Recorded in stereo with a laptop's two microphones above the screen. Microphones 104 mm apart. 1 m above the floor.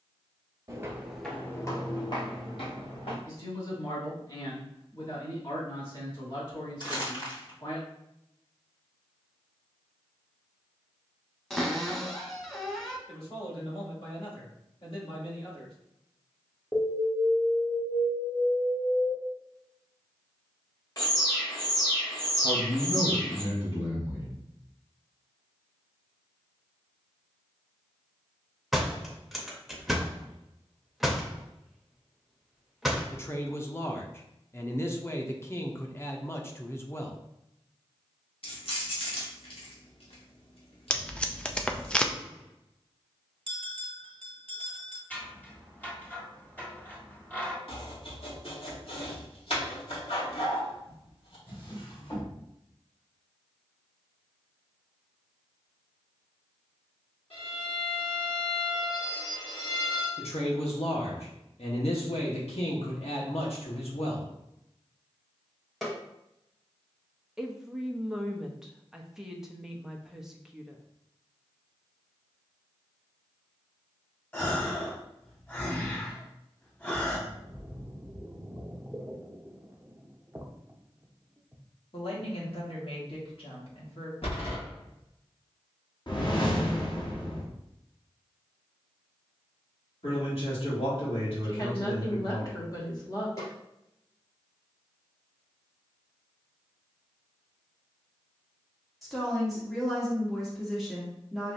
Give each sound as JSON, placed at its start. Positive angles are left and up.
{"t": 0.7, "sound": "footsteps", "side_deg": -30, "distance_m": 1.1}
{"t": 3.2, "sound": "a man speaking", "side_deg": 50, "distance_m": 2.5}
{"t": 6.8, "sound": "crumpling", "side_deg": 50, "distance_m": 1.7}
{"t": 11.5, "sound": "a cupboard door", "side_deg": 5, "distance_m": 0.9}
{"t": 13.1, "sound": "a man speaking", "side_deg": 60, "distance_m": 2.0}
{"t": 16.7, "sound": "an alarm", "side_deg": 20, "distance_m": 1.1}
{"t": 21.0, "sound": "an alarm", "side_deg": 35, "distance_m": 1.0}
{"t": 22.4, "sound": "a man speaking", "side_deg": 65, "distance_m": 1.5}
{"t": 28.7, "sound": "a door slam", "side_deg": 0, "distance_m": 0.6}
{"t": 33.1, "sound": "a man speaking", "side_deg": 25, "distance_m": 0.6}
{"t": 38.4, "sound": "keys jangling", "side_deg": 65, "distance_m": 1.3}
{"t": 40.9, "sound": "tape being pulled", "side_deg": 10, "distance_m": 0.5}
{"t": 43.5, "sound": "a bell", "side_deg": -65, "distance_m": 1.4}
{"t": 45.1, "sound": "scissors", "side_deg": 15, "distance_m": 2.0}
{"t": 47.7, "sound": "chopping", "side_deg": 75, "distance_m": 2.0}
{"t": 51.5, "sound": "a drawer", "side_deg": 55, "distance_m": 2.0}
{"t": 57.3, "sound": "a violin", "side_deg": 70, "distance_m": 2.0}
{"t": 60.2, "sound": "a man speaking", "side_deg": 80, "distance_m": 1.5}
{"t": 65.8, "sound": "a snare drum", "side_deg": 0, "distance_m": 1.5}
{"t": 67.4, "sound": "a woman speaking", "side_deg": -5, "distance_m": 0.9}
{"t": 74.3, "sound": "a gasp", "side_deg": 15, "distance_m": 1.0}
{"t": 77.3, "sound": "a splash", "side_deg": -15, "distance_m": 0.6}
{"t": 81.9, "sound": "a woman speaking", "side_deg": 65, "distance_m": 1.8}
{"t": 84.2, "sound": "a door slam", "side_deg": 70, "distance_m": 1.9}
{"t": 86.1, "sound": "a whoosh", "side_deg": 50, "distance_m": 0.7}
{"t": 90.0, "sound": "a man speaking", "side_deg": 80, "distance_m": 2.5}
{"t": 91.4, "sound": "a woman speaking", "side_deg": 40, "distance_m": 1.8}
{"t": 93.4, "sound": "a snare drum", "side_deg": 40, "distance_m": 2.5}
{"t": 99.0, "sound": "a woman speaking", "side_deg": 0, "distance_m": 1.3}